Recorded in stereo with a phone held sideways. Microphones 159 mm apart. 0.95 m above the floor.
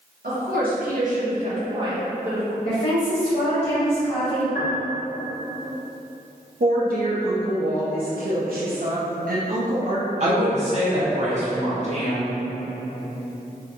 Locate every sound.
0.2 s a woman speaking: 70° right (ahead or behind), 1.2 m; by 2.5 s 5° right (ahead or behind), 0.8 m
2.6 s a woman speaking: 45° left (ahead or behind), 1.7 m
4.5 s a piano: 70° left (ahead or behind), 0.7 m
6.6 s a woman speaking: 65° right (ahead or behind), 0.5 m
10.2 s a woman speaking: 45° right (ahead or behind), 1.1 m